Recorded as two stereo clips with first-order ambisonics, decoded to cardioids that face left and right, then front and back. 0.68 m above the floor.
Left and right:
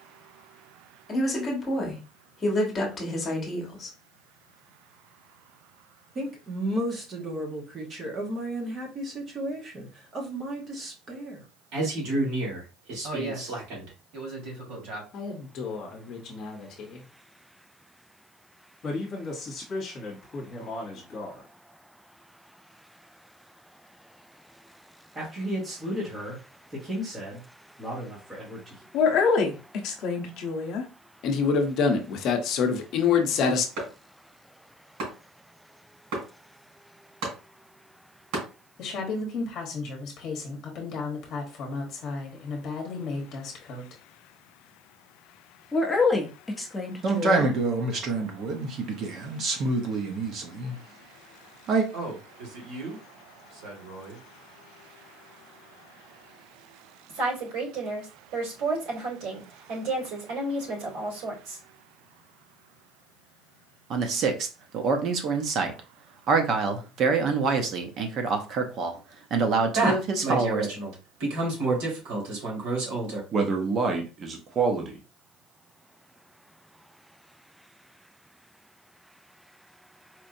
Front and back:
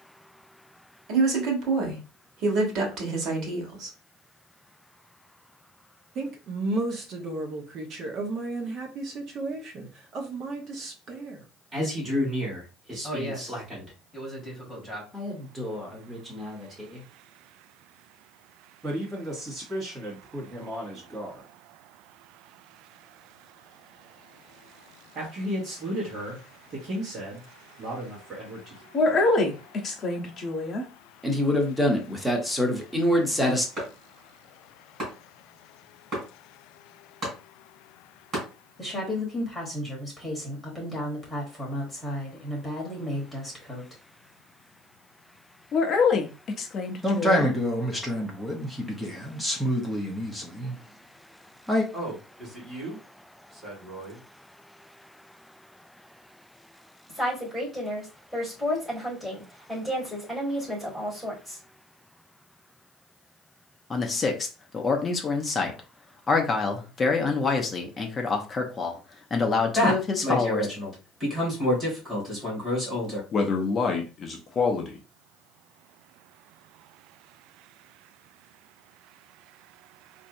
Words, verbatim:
And he was a good boy. He lived up to his ideals. Think most adorable creature of my unhappy situation, of my despair. As he drew near, his speed oh, yes. slackened. It was a difficult job. I adore originality. But even the suspicion had put him on his guard. After he had saluted her, the king said, loud enough for Edward to hear. "We're early!" exclaimed Julia. And he would have done it with that sort of inward satisfaction. The shabby-looking passenger was pacing up and down the platform outside in a badly made dust coat. "We're early!" exclaimed Some Julia. time ago, Mister Underwood, he began, smoothly and easily. I... Oh, is it you? Said Roy. Besides the great dinners, there are sports and hunting, and dances and amusements of all sorts. On the sixth, the Orkneys were in sight. Argyle, very unwisely, anchored off Kirkwall, and allowed two that, of his followers... That, my dear Reginald, becomes more difficult as one grows older. Whether light is a quality.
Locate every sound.
1.1 s a woman speaking: 155° left, 1.3 m
6.2 s a woman speaking: 150° right, 0.9 m
11.7 s a man speaking: 105° right, 3 m
13.0 s a man speaking: 80° right, 2.5 m
15.1 s a woman speaking: 90° left, 0.8 m
18.8 s a man speaking: 125° left, 1.4 m
25.1 s a man speaking: 150° right, 1.3 m
28.9 s a woman speaking: 65° left, 0.9 m
31.2 s a man speaking: 90° left, 0.7 m
33.8 s chopping: 115° right, 2.5 m
38.8 s a woman speaking: 80° left, 1.0 m
45.7 s a woman speaking: 20° left, 0.5 m
47.0 s a man speaking: 100° right, 0.8 m
51.9 s a man speaking: 100° right, 1.9 m
57.1 s a woman speaking: 95° right, 2.5 m
63.9 s a man speaking: 65° right, 0.6 m
69.8 s a man speaking: 105° right, 2.5 m
73.3 s a man speaking: 50° right, 0.6 m